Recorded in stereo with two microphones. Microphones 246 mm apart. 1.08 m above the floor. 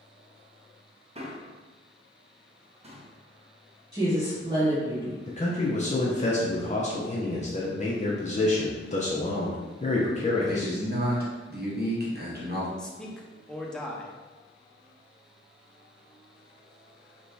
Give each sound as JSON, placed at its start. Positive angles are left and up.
{"t": 1.1, "sound": "a man speaking", "side_deg": -25, "distance_m": 0.6}
{"t": 3.9, "sound": "a woman speaking", "side_deg": -20, "distance_m": 1.4}
{"t": 5.3, "sound": "a man speaking", "side_deg": 30, "distance_m": 0.5}
{"t": 10.4, "sound": "a man speaking", "side_deg": -40, "distance_m": 0.9}
{"t": 12.8, "sound": "a man speaking", "side_deg": 5, "distance_m": 0.6}